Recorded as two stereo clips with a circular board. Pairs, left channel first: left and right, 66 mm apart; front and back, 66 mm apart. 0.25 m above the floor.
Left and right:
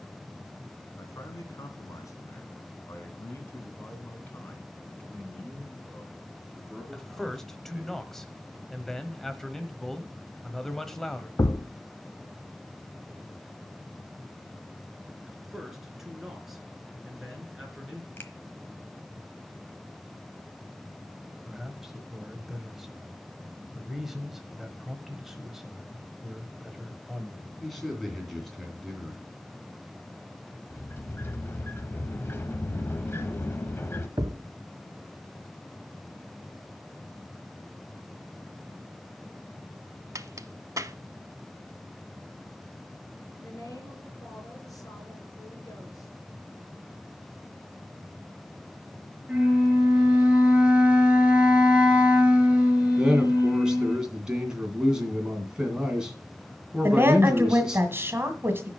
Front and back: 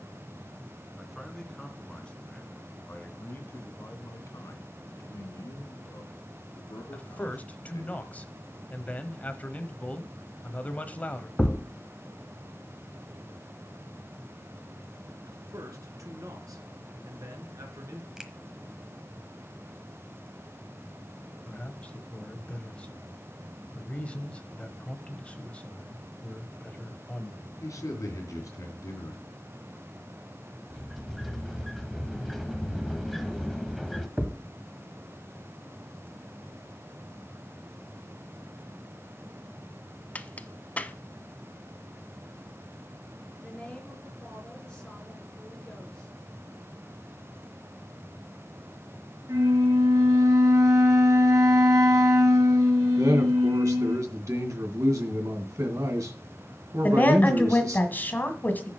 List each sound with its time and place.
1.0 s a man speaking: 90° left, 2.5 m; by 7.9 s straight ahead, 3.5 m
6.9 s a man speaking: 15° left, 1.0 m
11.4 s a thud: 70° left, 0.8 m
15.3 s a man speaking: 175° right, 3 m
18.2 s a finger snap: 105° left, 1.1 m
21.5 s a man speaking: 15° right, 1.3 m
27.6 s a man speaking: straight ahead, 3 m
30.7 s a sliding door: 85° left, 0.8 m
34.2 s a thud: 105° right, 0.6 m
40.1 s a crack: 65° right, 0.5 m
43.4 s a woman speaking: 70° left, 3.5 m
49.3 s a flute: 160° right, 2 m
53.0 s a man speaking: 165° right, 2.5 m
56.8 s a woman speaking: 55° right, 1.9 m